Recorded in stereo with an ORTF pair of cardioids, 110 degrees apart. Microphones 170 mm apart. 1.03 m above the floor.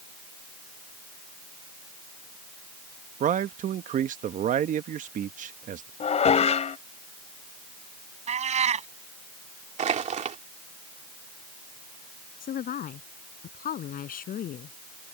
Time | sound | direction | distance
3.2 | a man speaking | 50° right | ?
6.0 | dishes clattering | 40° left | ?
8.3 | a cat meowing | 45° right | ?
9.8 | crushing | 45° right | ?
12.4 | a woman speaking | 55° left | ?